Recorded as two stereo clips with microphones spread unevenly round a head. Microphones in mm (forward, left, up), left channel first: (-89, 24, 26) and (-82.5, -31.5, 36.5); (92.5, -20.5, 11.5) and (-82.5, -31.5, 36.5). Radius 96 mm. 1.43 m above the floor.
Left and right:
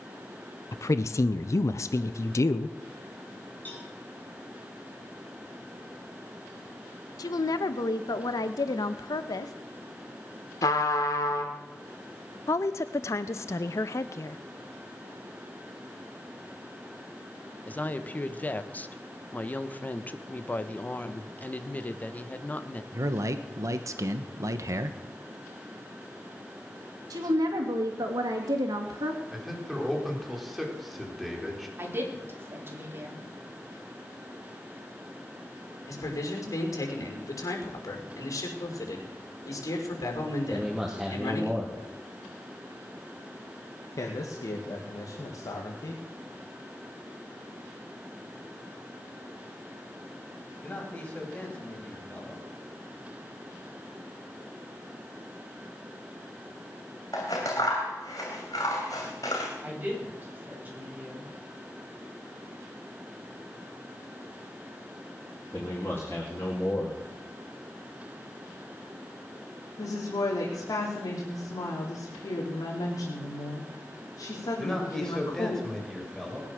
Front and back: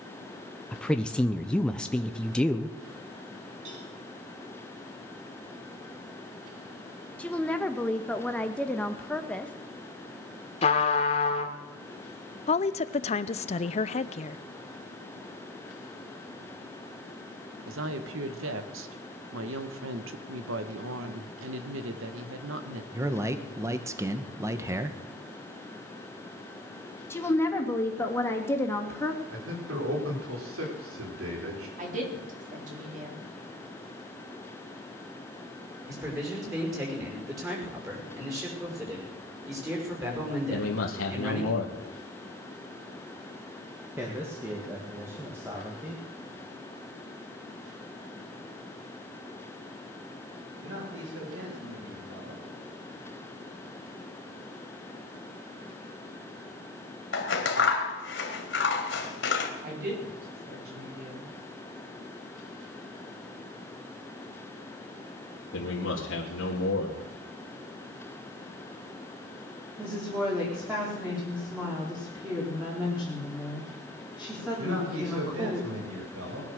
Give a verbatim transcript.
A pretty senior you must be if you do. She will never believe but what I did it on purpose. Polly took the time to study her headgear. As I appeared vexed, my young friend took me by the arm and admitted that he had not met me. You're light, light skin, light hair. She will never believe but what I did it on purpose. I think they're open till six, said David. I didn't, said Julia. His provisions being taken in, the time proper, and the ship well fitted, he steered for Bethel and then we must have no more. Can this be a definition of sovereignty? Do not be so gentle, my dear fellow. I didn't, said Julia. Then we must have no more. Missus Roylake's fascinating smile disappeared when I mentioned the name. She suddenly became a cold. Do not be so dense, my dear fellow.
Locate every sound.
0.7 s a woman speaking: 85° left, 0.7 m
3.6 s a cowbell: 155° left, 7.5 m
7.2 s a woman speaking: 90° left, 1.1 m
10.6 s a trumpet: 65° left, 1.5 m
12.5 s a woman speaking: 60° left, 0.6 m
17.7 s a woman speaking: 160° left, 1.4 m
22.9 s a man speaking: 105° right, 1.0 m
27.1 s a woman speaking: 75° right, 2.5 m
29.3 s a man speaking: 170° right, 4.5 m
31.8 s a woman speaking: 130° right, 4.5 m
35.9 s a man speaking: 110° left, 6 m
40.5 s a man speaking: 5° left, 1.8 m
44.0 s a man speaking: 105° left, 1.9 m
50.6 s a man speaking: 160° left, 7.5 m
57.1 s scissors: 35° left, 2 m
59.6 s a woman speaking: 140° right, 10 m
65.5 s a man speaking: 20° left, 2.5 m
69.8 s a woman speaking: 100° left, 3 m
74.6 s a man speaking: straight behind, 5.5 m